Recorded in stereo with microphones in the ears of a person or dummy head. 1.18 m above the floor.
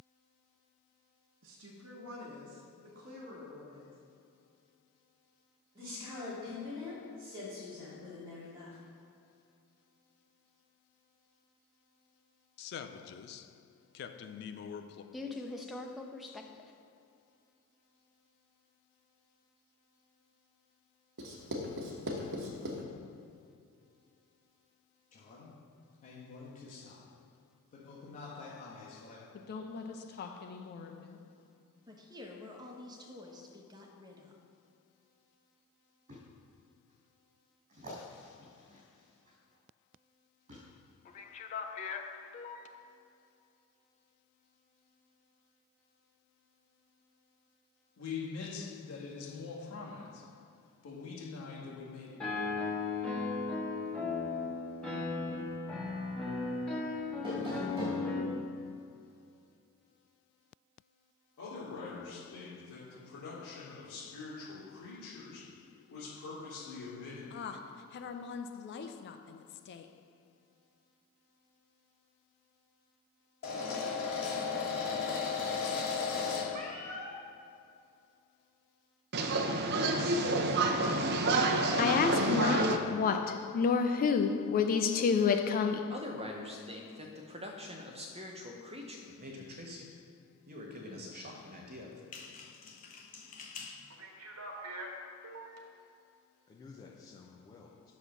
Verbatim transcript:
The stupider one is, the clearer one is. The Scarlet Pimpernel? Said Susan with a merry laugh. Savages, Captain Nemo replied. Due to historical perspective. John, I am going to stop, but open not thy eyes while I... But don't let us talk any more of it. But here were all these toys to be got rid of. Moving chewed up here. We admit that it is more prominent, but we deny that we made it. Purposely omitted. Ah, had Armand's life not been at stake. I asked Mark what, nor who, were these two who had come. Other writers think that the production of spiritual creatures. Major Tracy, you were giving us a shocking idea of it. I knew that sound well.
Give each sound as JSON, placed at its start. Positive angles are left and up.
{"t": 1.4, "sound": "a woman speaking", "side_deg": -65, "distance_m": 1.1}
{"t": 5.8, "sound": "a woman speaking", "side_deg": -25, "distance_m": 2.5}
{"t": 12.6, "sound": "a man speaking", "side_deg": 45, "distance_m": 0.6}
{"t": 15.1, "sound": "a woman speaking", "side_deg": -5, "distance_m": 0.7}
{"t": 21.2, "sound": "writing", "side_deg": -60, "distance_m": 1.1}
{"t": 25.1, "sound": "a man speaking", "side_deg": 40, "distance_m": 1.5}
{"t": 29.3, "sound": "a woman speaking", "side_deg": 45, "distance_m": 0.8}
{"t": 31.9, "sound": "a woman speaking", "side_deg": -15, "distance_m": 1.2}
{"t": 36.1, "sound": "a thud", "side_deg": -50, "distance_m": 3.5}
{"t": 41.0, "sound": "a man speaking", "side_deg": 40, "distance_m": 0.8}
{"t": 48.0, "sound": "a man speaking", "side_deg": 75, "distance_m": 1.9}
{"t": 52.2, "sound": "a piano", "side_deg": 10, "distance_m": 1.5}
{"t": 57.2, "sound": "tapping", "side_deg": -30, "distance_m": 2.5}
{"t": 61.4, "sound": "a man speaking", "side_deg": 70, "distance_m": 3.0}
{"t": 67.3, "sound": "a woman speaking", "side_deg": 50, "distance_m": 0.7}
{"t": 73.4, "sound": "a drill", "side_deg": 55, "distance_m": 2.5}
{"t": 76.5, "sound": "a cat meowing", "side_deg": -55, "distance_m": 2.5}
{"t": 79.1, "sound": "a bird", "side_deg": -50, "distance_m": 0.7}
{"t": 81.8, "sound": "a woman speaking", "side_deg": 40, "distance_m": 0.7}
{"t": 85.9, "sound": "a man speaking", "side_deg": -30, "distance_m": 1.0}
{"t": 89.1, "sound": "a man speaking", "side_deg": -50, "distance_m": 1.2}
{"t": 92.1, "sound": "typing on a keyboard", "side_deg": 35, "distance_m": 1.3}
{"t": 93.9, "sound": "a man speaking", "side_deg": -75, "distance_m": 1.3}
{"t": 96.5, "sound": "a man speaking", "side_deg": 25, "distance_m": 0.8}